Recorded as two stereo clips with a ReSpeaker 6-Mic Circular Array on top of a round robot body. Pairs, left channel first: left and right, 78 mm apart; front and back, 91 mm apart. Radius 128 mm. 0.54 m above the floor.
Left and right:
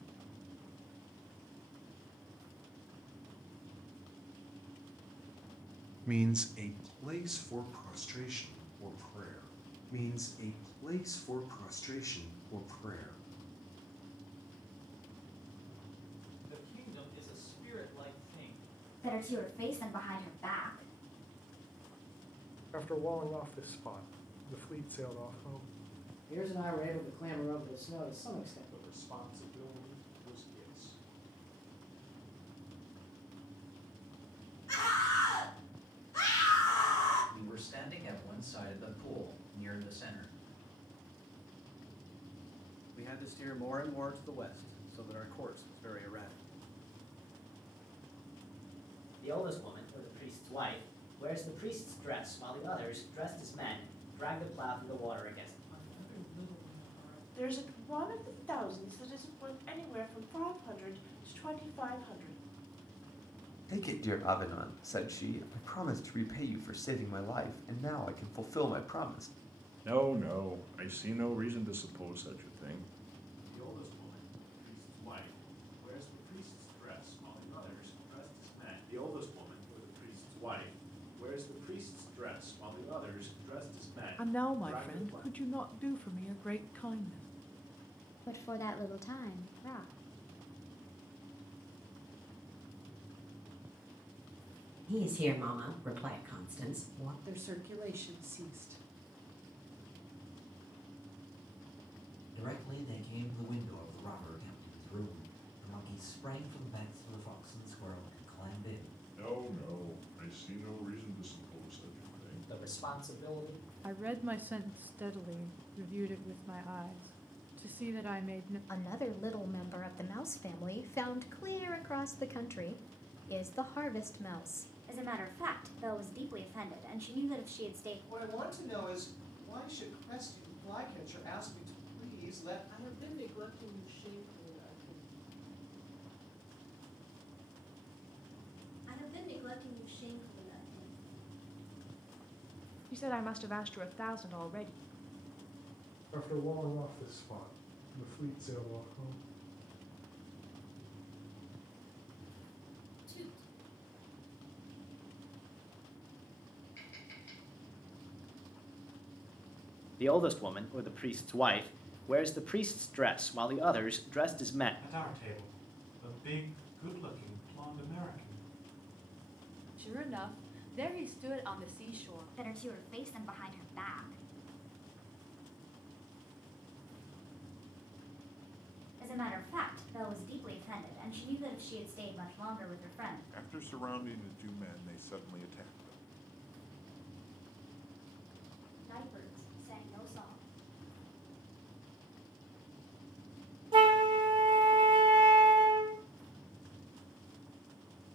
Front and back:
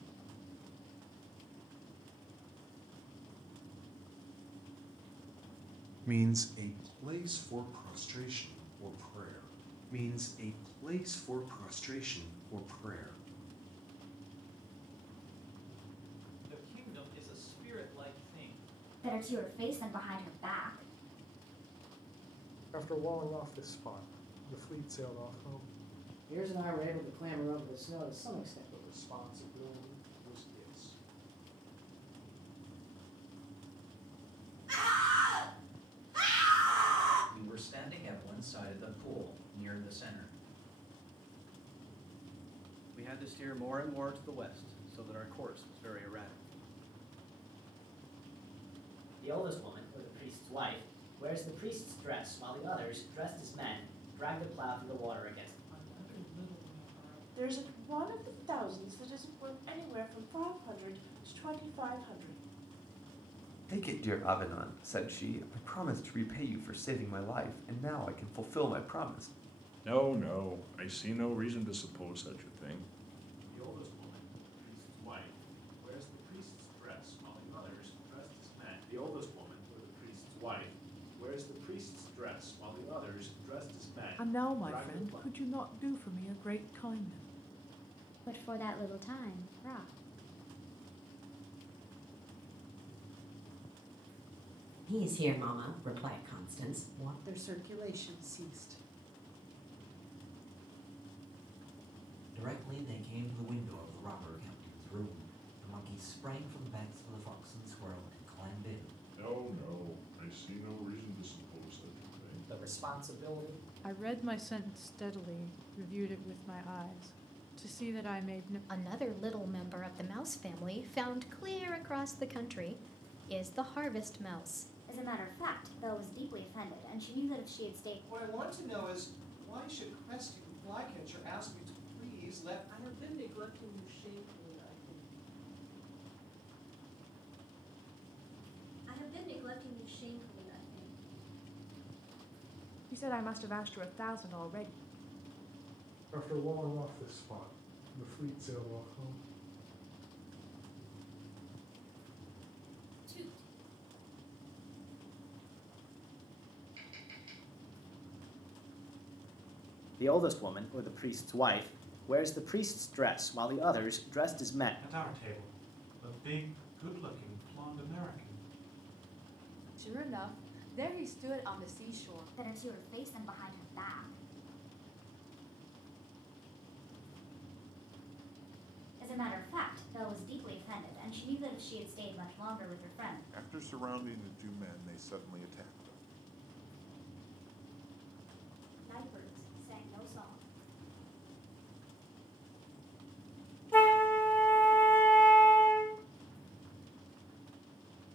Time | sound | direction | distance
6.1 | a man speaking | 140° right | 0.6 m
9.9 | a man speaking | 75° left | 1.2 m
16.4 | a man speaking | 140° left | 4.5 m
19.0 | a woman speaking | 150° left | 5 m
22.7 | a man speaking | 30° left | 1.1 m
26.3 | a man speaking | 150° left | 1.6 m
28.7 | a man speaking | 160° right | 2.5 m
34.7 | a scream | 140° left | 4 m
37.3 | a man speaking | 155° left | 5.5 m
43.0 | a man speaking | 110° left | 1.5 m
49.2 | a man speaking | 140° left | 3 m
55.7 | a woman speaking | 120° left | 5 m
57.4 | a woman speaking | 160° left | 2 m
63.7 | a man speaking | 55° left | 1.2 m
69.8 | a man speaking | 85° right | 1.2 m
73.5 | a man speaking | 145° left | 5.5 m
78.9 | a man speaking | 145° right | 2.5 m
84.2 | a woman speaking | 35° left | 0.8 m
88.3 | a woman speaking | 55° left | 1.0 m
94.9 | a woman speaking | 160° right | 3 m
97.2 | a woman speaking | 135° right | 1.7 m
102.3 | a man speaking | 130° left | 5 m
109.2 | a man speaking | straight behind | 3.5 m
112.5 | a man speaking | 125° left | 2 m
113.8 | a woman speaking | 90° right | 0.8 m
118.7 | a woman speaking | 85° left | 1.1 m
124.9 | a woman speaking | 40° right | 1.6 m
128.1 | a man speaking | 140° left | 5 m
132.7 | a woman speaking | 125° left | 3.5 m
138.9 | a woman speaking | 155° left | 6 m
142.9 | a woman speaking | 30° left | 0.8 m
146.1 | a man speaking | 115° left | 2.5 m
153.1 | a woman speaking | 130° left | 4.5 m
156.8 | tapping | 155° left | 3 m
160.0 | a man speaking | 20° left | 0.9 m
164.8 | a man speaking | 155° left | 6 m
169.8 | a woman speaking | 150° right | 1.3 m
172.4 | a woman speaking | 15° left | 1.6 m
179.0 | a woman speaking | 155° right | 3 m
183.3 | a man speaking | 140° left | 0.9 m
188.8 | a woman speaking | 160° left | 5 m
193.7 | a flute | 70° right | 0.6 m